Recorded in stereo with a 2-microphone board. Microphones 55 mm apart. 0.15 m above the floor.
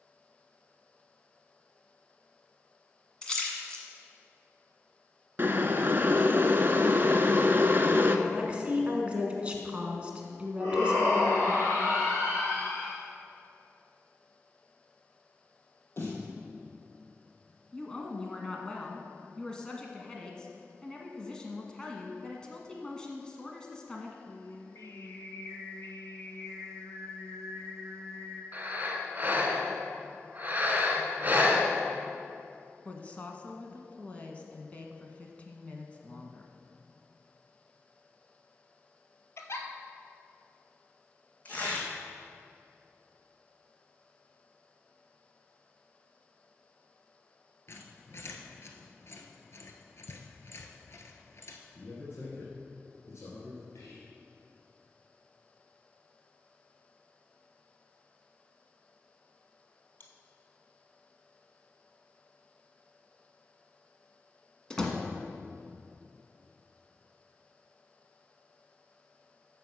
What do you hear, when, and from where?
3.2 s a splash: 20° left (ahead or behind), 1.5 m
5.4 s boiling: 40° right (ahead or behind), 0.6 m
8.3 s a woman speaking: 20° right (ahead or behind), 1.5 m
10.6 s a shout: 55° left (ahead or behind), 3 m
16.0 s a snare drum: 50° left (ahead or behind), 3 m
17.7 s a woman speaking: 15° left (ahead or behind), 1.2 m
24.3 s singing: 65° left (ahead or behind), 0.9 m
28.5 s breathing: 30° right (ahead or behind), 1.4 m
32.9 s a woman speaking: 30° left (ahead or behind), 1.2 m
39.4 s a giggle: 60° left (ahead or behind), 1.0 m
41.5 s tearing paper: 25° left (ahead or behind), 1.6 m
47.7 s a squeak: 55° left (ahead or behind), 1.2 m
51.8 s a man speaking: 60° left (ahead or behind), 2.5 m
53.8 s whispering: 70° left (ahead or behind), 3 m
60.0 s chewing: 45° left (ahead or behind), 1.4 m
64.7 s a door slam: 15° left (ahead or behind), 1.2 m